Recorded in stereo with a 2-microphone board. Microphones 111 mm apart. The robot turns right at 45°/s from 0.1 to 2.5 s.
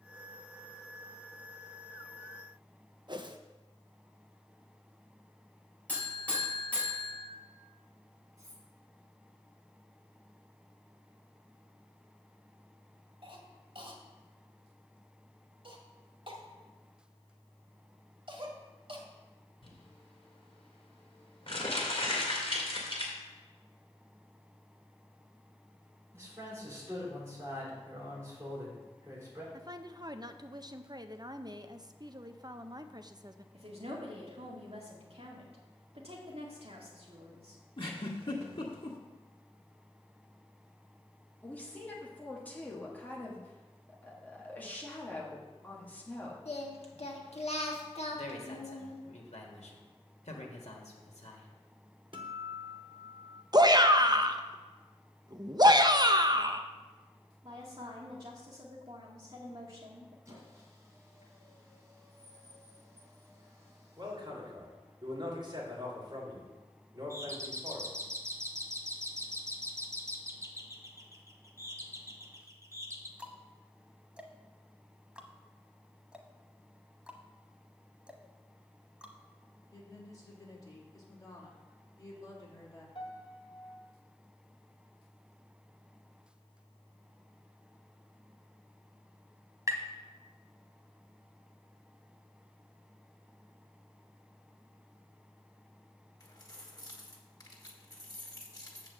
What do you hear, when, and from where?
3.1 s a whoosh: 45° right (ahead or behind), 0.5 m
5.9 s a buzzer: 15° left (ahead or behind), 4 m
8.4 s cutlery clinking: 30° right (ahead or behind), 1.5 m
13.2 s a cough: 55° right (ahead or behind), 1.7 m
19.6 s crumpling: 55° left (ahead or behind), 2 m
26.1 s a man speaking: 20° right (ahead or behind), 3.5 m
29.5 s a woman speaking: 40° right (ahead or behind), 0.5 m
33.5 s a woman speaking: 65° right (ahead or behind), 2 m
37.8 s a giggle: 50° left (ahead or behind), 1.5 m
41.4 s a woman speaking: 15° left (ahead or behind), 1.8 m
46.5 s singing: 70° left (ahead or behind), 1.3 m
48.1 s a man speaking: 80° left, 1.5 m
52.1 s a guitar: 50° right (ahead or behind), 0.8 m
53.5 s a shout: 40° right (ahead or behind), 0.6 m
57.4 s a woman speaking: 55° right (ahead or behind), 1.2 m
60.2 s a squeak: 25° right (ahead or behind), 2.5 m
64.0 s a man speaking: 45° right (ahead or behind), 2.5 m
67.1 s a doorbell: 25° right (ahead or behind), 0.7 m
73.2 s ticking: 10° right (ahead or behind), 0.9 m
79.7 s a woman speaking: 35° left (ahead or behind), 2.5 m
83.0 s a piano: 50° left (ahead or behind), 1.3 m
89.7 s tapping: 30° right (ahead or behind), 1.2 m
96.2 s keys jangling: 35° left (ahead or behind), 1.3 m